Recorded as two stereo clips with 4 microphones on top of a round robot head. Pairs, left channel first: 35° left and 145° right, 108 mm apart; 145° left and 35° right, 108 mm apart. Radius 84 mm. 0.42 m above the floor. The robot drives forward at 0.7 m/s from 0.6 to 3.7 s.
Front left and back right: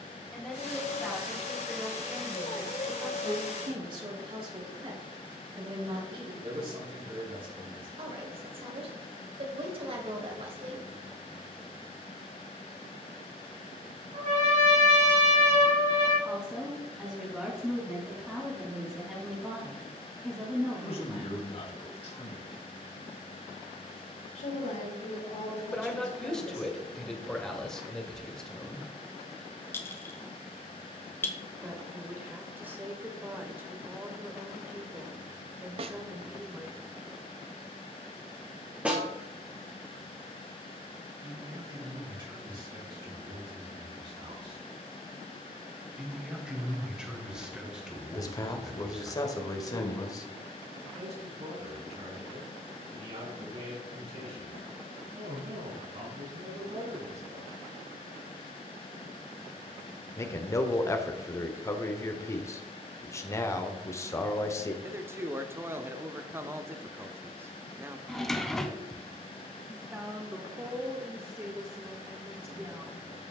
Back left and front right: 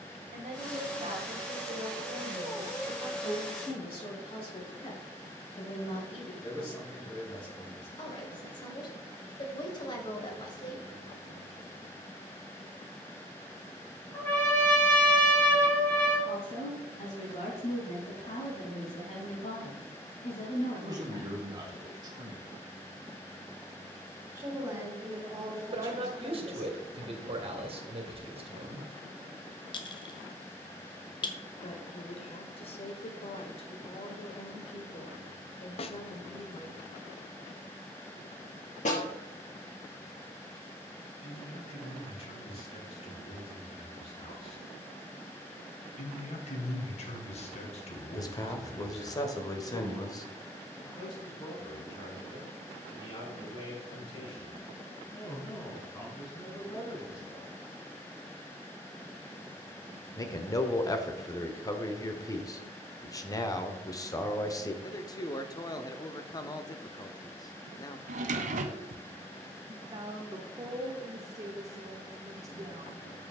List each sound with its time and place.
0.3 s a woman speaking: 45° right, 3 m; by 3.1 s 85° right, 2 m
3.2 s a woman speaking: 175° left, 5 m; by 6.3 s straight behind, 5 m
6.4 s a man speaking: straight behind, 4.5 m
8.0 s a woman speaking: 170° right, 3 m
14.1 s a trumpet: 145° right, 5 m
16.2 s a woman speaking: 130° left, 4.5 m
20.7 s a man speaking: 15° left, 2.5 m
24.4 s a woman speaking: 30° left, 5 m
25.7 s a man speaking: 45° right, 2.5 m
29.7 s a clink: 105° left, 1.4 m
31.6 s a woman speaking: 145° left, 1.9 m
35.8 s a snare drum: straight behind, 0.6 m
38.9 s a snare drum: 135° left, 3.5 m
41.2 s a man speaking: 175° left, 4 m
46.0 s a man speaking: 135° left, 2.5 m
48.1 s a man speaking: 90° left, 1.8 m
50.8 s a man speaking: 170° right, 5 m
55.1 s a man speaking: 160° right, 4.5 m
60.2 s a man speaking: 95° left, 1.3 m
64.8 s a man speaking: 165° left, 1.0 m
68.1 s a drawer: 50° right, 0.9 m
69.7 s a woman speaking: 80° right, 1.4 m